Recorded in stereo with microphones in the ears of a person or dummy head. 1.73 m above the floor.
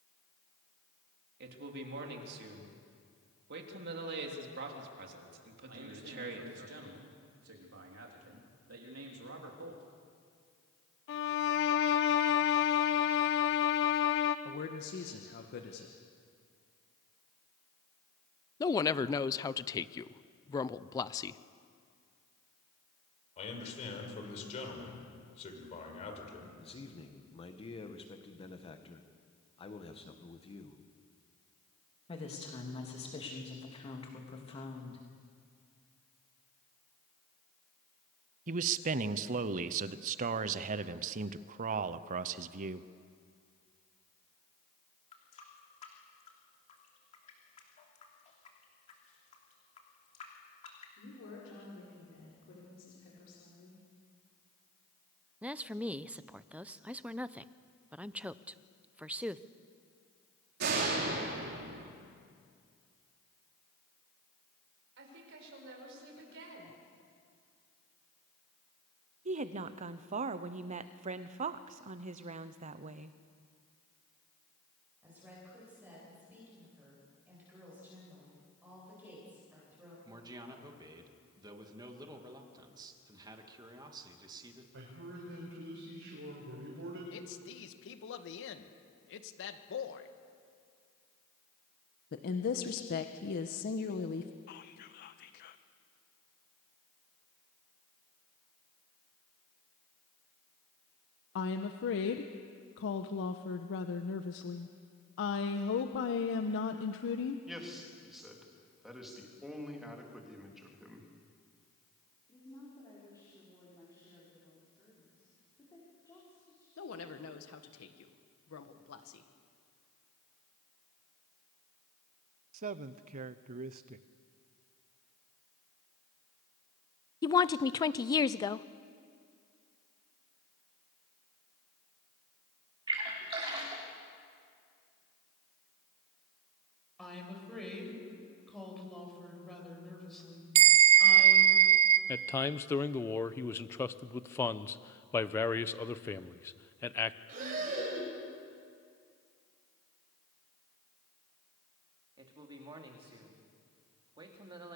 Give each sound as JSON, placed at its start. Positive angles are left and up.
{"t": 1.4, "sound": "a man speaking", "side_deg": -65, "distance_m": 3.5}
{"t": 5.7, "sound": "a man speaking", "side_deg": -80, "distance_m": 4.0}
{"t": 11.1, "sound": "a violin", "side_deg": 65, "distance_m": 1.1}
{"t": 14.4, "sound": "a man speaking", "side_deg": 55, "distance_m": 1.6}
{"t": 18.6, "sound": "a woman speaking", "side_deg": 20, "distance_m": 0.7}
{"t": 23.4, "sound": "a man speaking", "side_deg": 40, "distance_m": 5.5}
{"t": 26.6, "sound": "a man speaking", "side_deg": 30, "distance_m": 1.8}
{"t": 32.1, "sound": "a woman speaking", "side_deg": 30, "distance_m": 3.0}
{"t": 38.5, "sound": "a man speaking", "side_deg": -45, "distance_m": 0.8}
{"t": 45.1, "sound": "a running tap", "side_deg": 35, "distance_m": 3.0}
{"t": 51.0, "sound": "a woman speaking", "side_deg": 85, "distance_m": 5.5}
{"t": 55.4, "sound": "a woman speaking", "side_deg": -10, "distance_m": 0.7}
{"t": 60.6, "sound": "a door slam", "side_deg": -55, "distance_m": 3.0}
{"t": 65.0, "sound": "a woman speaking", "side_deg": -70, "distance_m": 6.0}
{"t": 69.2, "sound": "a woman speaking", "side_deg": -40, "distance_m": 1.0}
{"t": 75.0, "sound": "a woman speaking", "side_deg": -10, "distance_m": 10.0}
{"t": 80.0, "sound": "a man speaking", "side_deg": -25, "distance_m": 2.5}
{"t": 84.7, "sound": "a man speaking", "side_deg": -70, "distance_m": 6.0}
{"t": 87.1, "sound": "a man speaking", "side_deg": 75, "distance_m": 1.8}
{"t": 92.1, "sound": "a woman speaking", "side_deg": 50, "distance_m": 1.2}
{"t": 94.5, "sound": "whispering", "side_deg": 55, "distance_m": 1.2}
{"t": 101.3, "sound": "a woman speaking", "side_deg": 65, "distance_m": 1.1}
{"t": 107.5, "sound": "a man speaking", "side_deg": -5, "distance_m": 3.5}
{"t": 112.3, "sound": "a woman speaking", "side_deg": 15, "distance_m": 5.5}
{"t": 116.8, "sound": "a woman speaking", "side_deg": 80, "distance_m": 1.8}
{"t": 122.5, "sound": "a man speaking", "side_deg": -45, "distance_m": 0.8}
{"t": 127.2, "sound": "a woman speaking", "side_deg": 25, "distance_m": 0.5}
{"t": 132.9, "sound": "a splash", "side_deg": -25, "distance_m": 4.0}
{"t": 137.0, "sound": "a woman speaking", "side_deg": 5, "distance_m": 7.5}
{"t": 140.6, "sound": "a bell", "side_deg": -40, "distance_m": 1.3}
{"t": 142.1, "sound": "a man speaking", "side_deg": 15, "distance_m": 0.9}
{"t": 147.3, "sound": "breathing", "side_deg": -50, "distance_m": 8.0}
{"t": 152.2, "sound": "a man speaking", "side_deg": -25, "distance_m": 2.5}